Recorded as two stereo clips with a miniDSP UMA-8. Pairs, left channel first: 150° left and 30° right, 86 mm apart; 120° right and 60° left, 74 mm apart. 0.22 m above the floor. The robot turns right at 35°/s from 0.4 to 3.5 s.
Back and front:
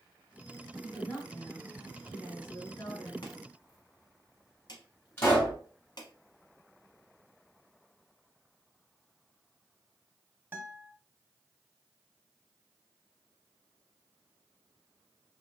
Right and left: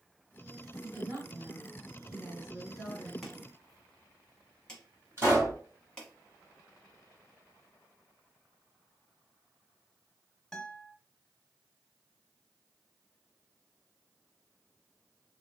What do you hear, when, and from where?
0.8 s a woman speaking: 65° left, 1.1 m; by 3.1 s 145° left, 1.1 m
3.2 s chopping: 155° left, 0.8 m; by 6.1 s 160° left, 0.8 m
5.2 s a pop: 100° left, 2 m
10.5 s a guitar: 50° right, 0.7 m